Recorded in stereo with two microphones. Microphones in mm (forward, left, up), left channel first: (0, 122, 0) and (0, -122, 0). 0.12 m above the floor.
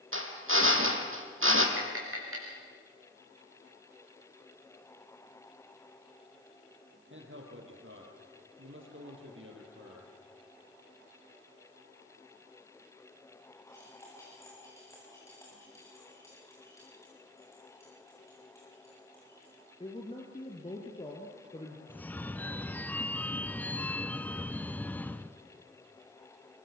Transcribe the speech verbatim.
Can't help but be thought. You must go into the other car. It would not be a boat at all, but a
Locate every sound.
0.1 s a drill: 60° right (ahead or behind), 2.5 m
1.8 s tapping: 65° right (ahead or behind), 5.5 m
7.1 s a man speaking: 60° right (ahead or behind), 4.5 m
13.7 s cutlery clinking: 10° left (ahead or behind), 7.5 m
19.8 s a man speaking: 25° left (ahead or behind), 2.5 m
21.9 s a phone ringing: 5° left (ahead or behind), 0.7 m